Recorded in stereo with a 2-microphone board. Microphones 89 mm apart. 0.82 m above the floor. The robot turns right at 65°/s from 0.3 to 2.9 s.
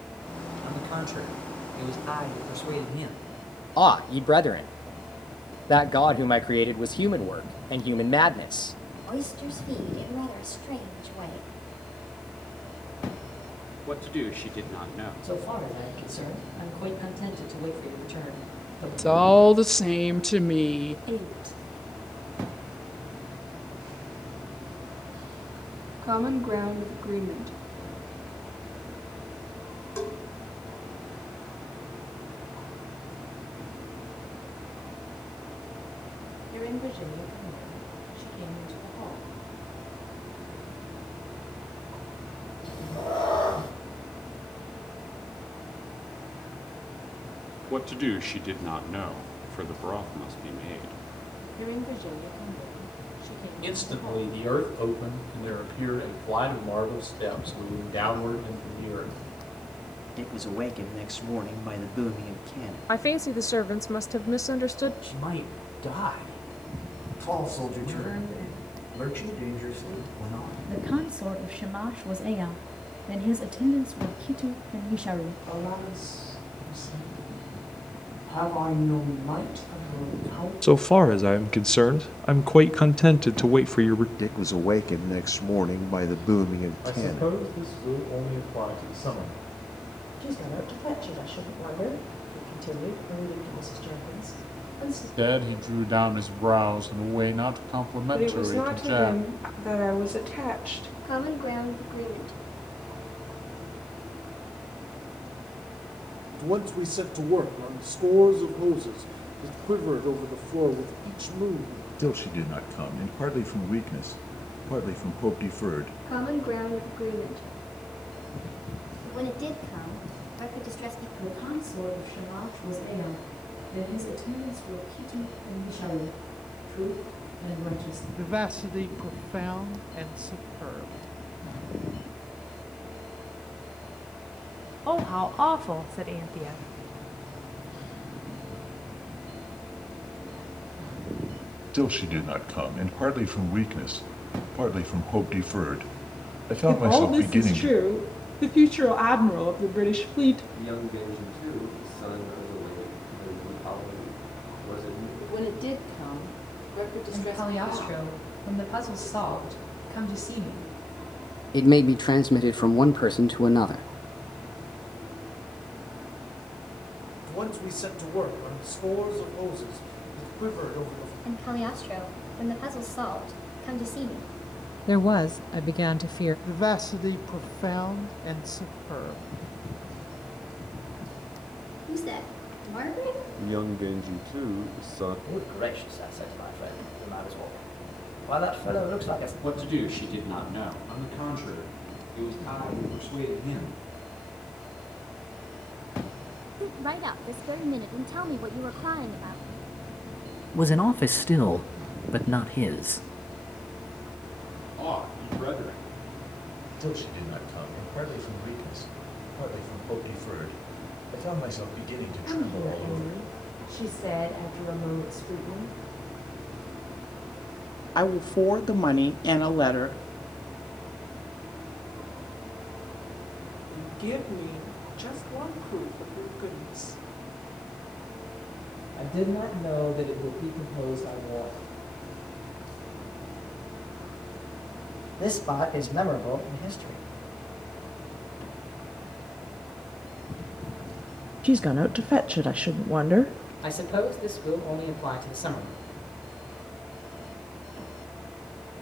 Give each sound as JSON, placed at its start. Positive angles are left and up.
{"t": 0.6, "sound": "a man speaking", "azimuth_deg": -80, "distance_m": 3.5}
{"t": 3.8, "sound": "a man speaking", "side_deg": 55, "distance_m": 0.6}
{"t": 9.1, "sound": "a woman speaking", "side_deg": 55, "distance_m": 4.5}
{"t": 13.9, "sound": "a man speaking", "side_deg": 20, "distance_m": 1.3}
{"t": 15.2, "sound": "a man speaking", "side_deg": 85, "distance_m": 7.0}
{"t": 19.0, "sound": "a woman speaking", "side_deg": 5, "distance_m": 0.5}
{"t": 21.1, "sound": "a woman speaking", "side_deg": -60, "distance_m": 1.5}
{"t": 26.0, "sound": "a woman speaking", "side_deg": -40, "distance_m": 2.0}
{"t": 30.0, "sound": "a bell", "side_deg": 30, "distance_m": 3.0}
{"t": 36.5, "sound": "a woman speaking", "side_deg": 50, "distance_m": 5.0}
{"t": 42.6, "sound": "a cat meowing", "side_deg": 60, "distance_m": 3.0}
{"t": 47.7, "sound": "a man speaking", "side_deg": 0, "distance_m": 1.0}
{"t": 51.6, "sound": "a woman speaking", "side_deg": 45, "distance_m": 1.8}
{"t": 53.6, "sound": "a man speaking", "side_deg": 65, "distance_m": 4.5}
{"t": 60.2, "sound": "a man speaking", "side_deg": 5, "distance_m": 1.7}
{"t": 62.9, "sound": "a woman speaking", "side_deg": 35, "distance_m": 0.6}
{"t": 65.0, "sound": "a man speaking", "side_deg": 80, "distance_m": 2.5}
{"t": 67.1, "sound": "a man speaking", "side_deg": 25, "distance_m": 5.0}
{"t": 70.7, "sound": "a woman speaking", "side_deg": -10, "distance_m": 1.3}
{"t": 75.5, "sound": "a woman speaking", "side_deg": 60, "distance_m": 7.0}
{"t": 80.6, "sound": "a man speaking", "side_deg": 5, "distance_m": 0.6}
{"t": 84.2, "sound": "a man speaking", "side_deg": 40, "distance_m": 0.6}
{"t": 86.8, "sound": "a man speaking", "side_deg": 75, "distance_m": 3.0}
{"t": 90.2, "sound": "a woman speaking", "side_deg": 60, "distance_m": 3.0}
{"t": 95.2, "sound": "a man speaking", "side_deg": -55, "distance_m": 1.1}
{"t": 98.1, "sound": "a woman speaking", "side_deg": 15, "distance_m": 2.5}
{"t": 101.0, "sound": "a woman speaking", "side_deg": 70, "distance_m": 2.5}
{"t": 106.3, "sound": "a man speaking", "side_deg": -65, "distance_m": 1.4}
{"t": 112.0, "sound": "a man speaking", "side_deg": 25, "distance_m": 0.8}
{"t": 116.0, "sound": "a woman speaking", "side_deg": 70, "distance_m": 8.0}
{"t": 119.0, "sound": "a woman speaking", "side_deg": 50, "distance_m": 6.5}
{"t": 121.2, "sound": "a woman speaking", "side_deg": 50, "distance_m": 10.0}
{"t": 128.2, "sound": "a man speaking", "side_deg": -15, "distance_m": 0.9}
{"t": 134.9, "sound": "a woman speaking", "side_deg": 0, "distance_m": 0.8}
{"t": 141.7, "sound": "a man speaking", "side_deg": -15, "distance_m": 1.2}
{"t": 146.7, "sound": "a woman speaking", "side_deg": 10, "distance_m": 1.2}
{"t": 150.5, "sound": "a man speaking", "side_deg": 65, "distance_m": 6.0}
{"t": 155.2, "sound": "a woman speaking", "side_deg": 75, "distance_m": 1.9}
{"t": 157.1, "sound": "a woman speaking", "side_deg": 40, "distance_m": 5.0}
{"t": 161.5, "sound": "a man speaking", "side_deg": 55, "distance_m": 0.7}
{"t": 167.2, "sound": "a man speaking", "side_deg": 65, "distance_m": 3.5}
{"t": 171.2, "sound": "a woman speaking", "side_deg": 20, "distance_m": 1.9}
{"t": 174.9, "sound": "a woman speaking", "side_deg": 50, "distance_m": 0.6}
{"t": 176.4, "sound": "a man speaking", "side_deg": 45, "distance_m": 0.6}
{"t": 181.9, "sound": "a woman speaking", "side_deg": 45, "distance_m": 2.5}
{"t": 183.4, "sound": "a man speaking", "side_deg": -50, "distance_m": 1.0}
{"t": 185.3, "sound": "a man speaking", "side_deg": 80, "distance_m": 4.0}
{"t": 189.4, "sound": "a man speaking", "side_deg": 80, "distance_m": 5.0}
{"t": 190.9, "sound": "a man speaking", "side_deg": 85, "distance_m": 5.5}
{"t": 196.6, "sound": "a woman speaking", "side_deg": -50, "distance_m": 0.6}
{"t": 200.5, "sound": "a man speaking", "side_deg": 25, "distance_m": 0.7}
{"t": 204.8, "sound": "a man speaking", "side_deg": 75, "distance_m": 6.5}
{"t": 206.8, "sound": "a man speaking", "side_deg": 45, "distance_m": 3.5}
{"t": 212.3, "sound": "a woman speaking", "side_deg": 45, "distance_m": 3.0}
{"t": 217.9, "sound": "a woman speaking", "side_deg": 50, "distance_m": 1.1}
{"t": 223.7, "sound": "a woman speaking", "side_deg": 60, "distance_m": 3.5}
{"t": 229.0, "sound": "a woman speaking", "side_deg": 75, "distance_m": 3.0}
{"t": 235.2, "sound": "a man speaking", "side_deg": 55, "distance_m": 3.5}
{"t": 241.4, "sound": "a woman speaking", "side_deg": -15, "distance_m": 0.7}
{"t": 243.6, "sound": "a man speaking", "side_deg": 70, "distance_m": 4.0}